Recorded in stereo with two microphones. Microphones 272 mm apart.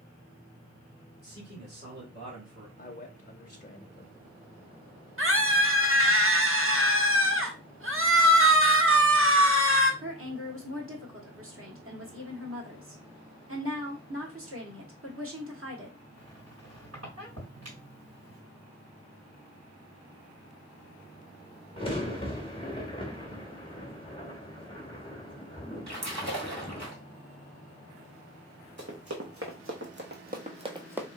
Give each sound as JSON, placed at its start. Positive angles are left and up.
{"t": 1.2, "sound": "a man speaking", "side_deg": -40, "distance_m": 3.0}
{"t": 2.8, "sound": "a man speaking", "side_deg": 30, "distance_m": 0.7}
{"t": 5.2, "sound": "a scream", "side_deg": -50, "distance_m": 0.9}
{"t": 10.0, "sound": "a woman speaking", "side_deg": -50, "distance_m": 1.4}
{"t": 16.2, "sound": "a squeak", "side_deg": -60, "distance_m": 3.0}
{"t": 21.8, "sound": "a crack", "side_deg": 20, "distance_m": 1.1}
{"t": 25.9, "sound": "a splash", "side_deg": -80, "distance_m": 1.3}
{"t": 28.8, "sound": "running footsteps", "side_deg": -60, "distance_m": 1.6}